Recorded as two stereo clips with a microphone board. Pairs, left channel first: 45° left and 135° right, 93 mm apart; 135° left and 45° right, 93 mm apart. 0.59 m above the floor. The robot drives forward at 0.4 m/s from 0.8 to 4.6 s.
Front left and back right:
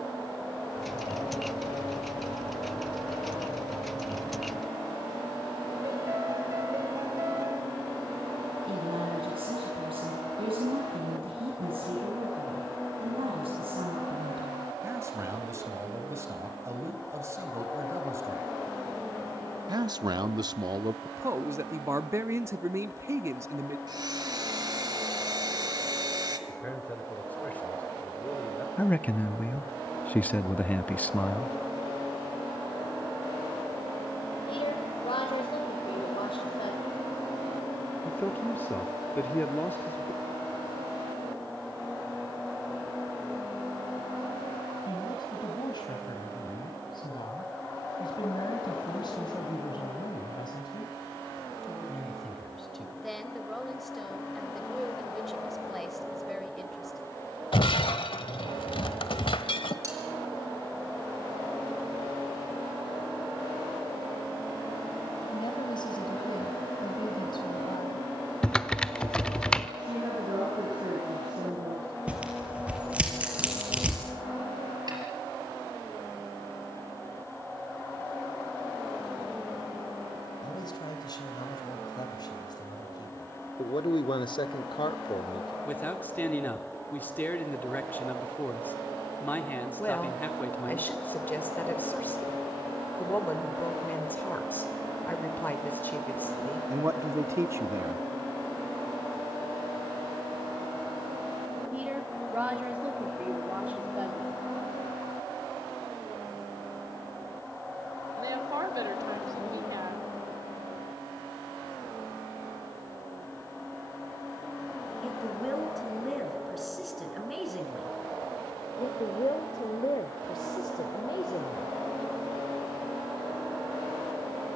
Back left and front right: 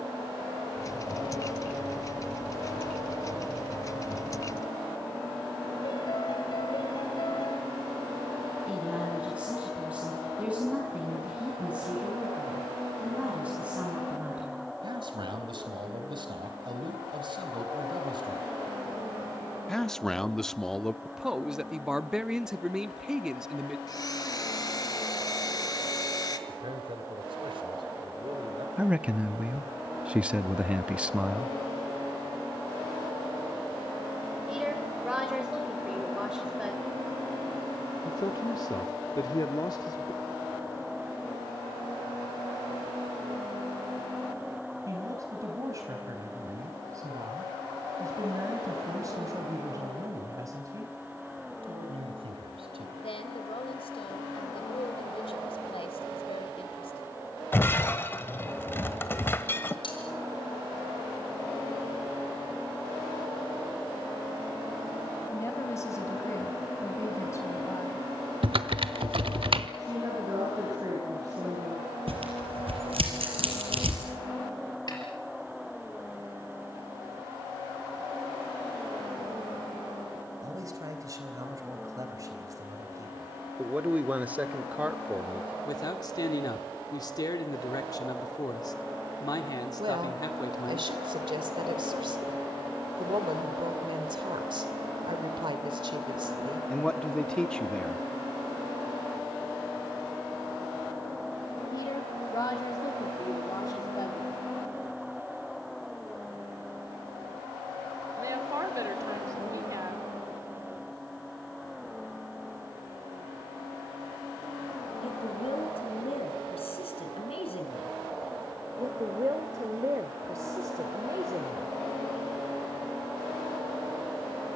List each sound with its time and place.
5.8 s a piano: 170° left, 3 m
8.7 s a woman speaking: 120° right, 7.5 m
14.8 s a man speaking: 75° right, 3.5 m
19.7 s a man speaking: 140° right, 0.7 m
21.1 s a man speaking: 120° right, 0.6 m
23.9 s a blender: straight behind, 1.7 m
26.5 s a man speaking: 25° right, 2.5 m
28.8 s a man speaking: 10° left, 0.7 m
34.5 s a woman speaking: 35° left, 3 m
38.0 s a man speaking: 105° left, 1.0 m
44.9 s a woman speaking: 10° left, 3.5 m
51.6 s a man speaking: 40° right, 4 m
53.0 s a woman speaking: 135° left, 2.5 m
57.5 s breaking glass: 70° left, 1.2 m
59.8 s cutlery clinking: 165° left, 5 m
65.3 s a woman speaking: 75° left, 3.5 m
68.4 s typing on a keyboard: 35° right, 1.1 m
69.8 s a woman speaking: 95° right, 8.5 m
72.1 s tearing paper: 60° right, 4.5 m
74.9 s a snare drum: straight behind, 5.5 m
80.4 s a man speaking: 5° left, 4 m
83.6 s a man speaking: 25° left, 1.1 m
85.7 s a man speaking: 110° left, 1.7 m
89.8 s a woman speaking: 25° right, 2.5 m
96.7 s a man speaking: 155° right, 1.2 m
101.7 s a woman speaking: 160° left, 1.5 m
108.2 s a woman speaking: 95° right, 1.7 m
115.0 s a woman speaking: 135° left, 5.5 m
118.8 s a woman speaking: 5° left, 1.6 m